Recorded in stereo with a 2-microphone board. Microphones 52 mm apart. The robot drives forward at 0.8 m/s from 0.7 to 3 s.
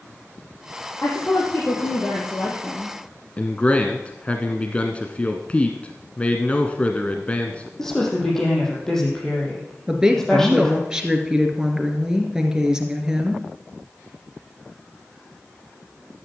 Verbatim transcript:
I suppose people do learn to like him. And Grant, having begun to feel piqued, made no further advances. This was the beginning of a busy period. A big bundle, she repeated wonderingly, then gazing at him.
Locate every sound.
1.0 s a woman speaking: 25° left (ahead or behind), 4.5 m; by 2.9 s 40° left (ahead or behind), 3 m
3.4 s a man speaking: 25° left (ahead or behind), 1.2 m
7.8 s a woman speaking: 10° left (ahead or behind), 5 m
9.9 s a woman speaking: 10° right (ahead or behind), 2.5 m